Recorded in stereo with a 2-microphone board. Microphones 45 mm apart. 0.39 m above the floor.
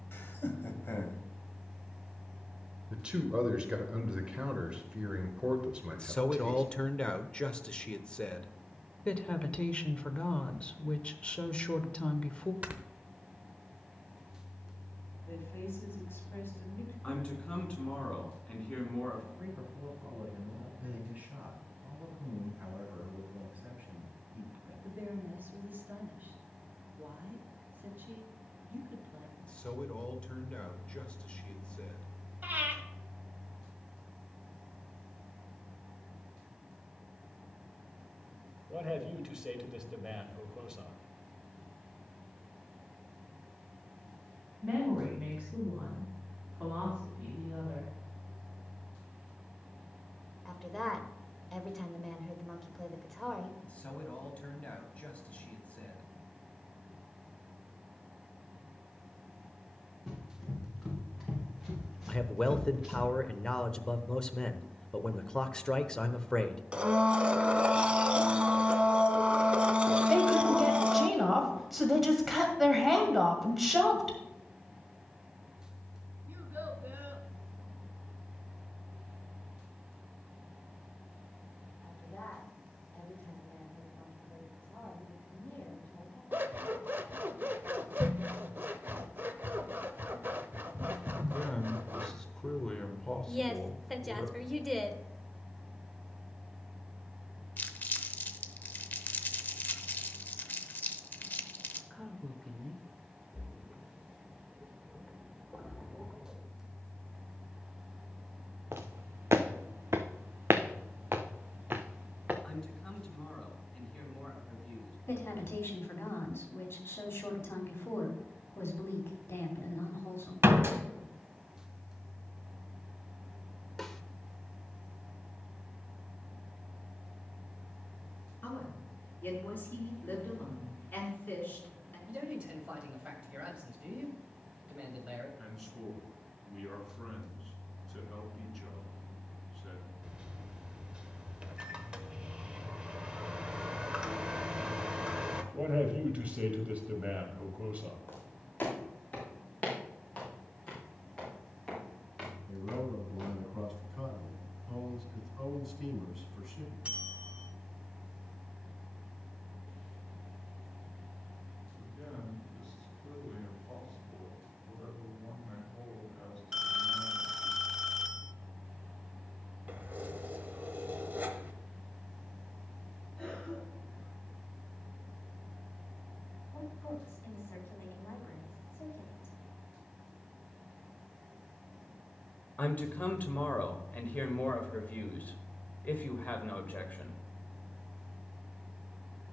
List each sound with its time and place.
0.1 s laughter: 60° left (ahead or behind), 1.7 m; by 1.2 s 50° left (ahead or behind), 1.9 m
2.9 s a man speaking: 25° right (ahead or behind), 1.2 m
5.9 s a man speaking: 25° left (ahead or behind), 0.8 m
9.1 s a woman speaking: 25° left (ahead or behind), 0.9 m
12.6 s snoring: 35° right (ahead or behind), 0.9 m
15.2 s a woman speaking: 60° left (ahead or behind), 3 m
17.0 s a man speaking: 25° left (ahead or behind), 3.5 m
19.4 s a man speaking: 35° right (ahead or behind), 4.5 m
24.8 s a woman speaking: 40° right (ahead or behind), 4 m
29.4 s a man speaking: 25° left (ahead or behind), 1.3 m
32.4 s breathing: 45° right (ahead or behind), 2.5 m
38.7 s a man speaking: 15° right (ahead or behind), 1.8 m
44.6 s a woman speaking: 10° right (ahead or behind), 3.5 m
50.5 s a woman speaking: 5° left (ahead or behind), 1.6 m
53.6 s a man speaking: 30° left (ahead or behind), 2 m
60.1 s running footsteps: 5° left (ahead or behind), 5.5 m; by 63.1 s 10° right (ahead or behind), 4 m
62.1 s a man speaking: 15° left (ahead or behind), 0.9 m
66.7 s a blender: 25° right (ahead or behind), 0.7 m
70.1 s a woman speaking: centre (ahead or behind), 1.8 m
76.3 s a child speaking: 45° right (ahead or behind), 2.5 m
81.8 s a woman speaking: 35° left (ahead or behind), 5 m
86.3 s scissors: 50° right (ahead or behind), 0.9 m
91.2 s a man speaking: 15° left (ahead or behind), 1.0 m
93.3 s a woman speaking: centre (ahead or behind), 1.1 m
97.6 s crumpling: 45° left (ahead or behind), 0.8 m
101.9 s a man speaking: 5° left (ahead or behind), 1.0 m
103.3 s a splash: centre (ahead or behind), 1.4 m
108.7 s footsteps: 65° right (ahead or behind), 1.5 m; by 112.3 s 35° right (ahead or behind), 1.8 m
112.4 s a man speaking: 10° left (ahead or behind), 5.5 m
115.1 s a woman speaking: 65° left (ahead or behind), 3 m
120.4 s a door slam: 65° right (ahead or behind), 1.9 m
123.8 s a snare drum: 5° left (ahead or behind), 0.9 m
128.4 s a woman speaking: 45° left (ahead or behind), 4.5 m
132.1 s a man speaking: 25° right (ahead or behind), 2.5 m
135.4 s a man speaking: 5° left (ahead or behind), 3.5 m
140.0 s a microwave: 20° right (ahead or behind), 1.1 m
145.5 s a man speaking: 30° right (ahead or behind), 1.8 m
148.1 s footsteps: 45° left (ahead or behind), 5 m; by 153.3 s 10° left (ahead or behind), 7.5 m
152.5 s a man speaking: centre (ahead or behind), 4 m
156.8 s a bell: 30° right (ahead or behind), 3 m
161.8 s a man speaking: 10° left (ahead or behind), 5.5 m
166.5 s a phone ringing: 15° right (ahead or behind), 1.1 m
169.7 s keys jangling: 45° right (ahead or behind), 1.0 m
173.2 s a cough: 20° left (ahead or behind), 5 m
176.5 s a woman speaking: 60° left (ahead or behind), 3.5 m
182.6 s a man speaking: 40° left (ahead or behind), 1.5 m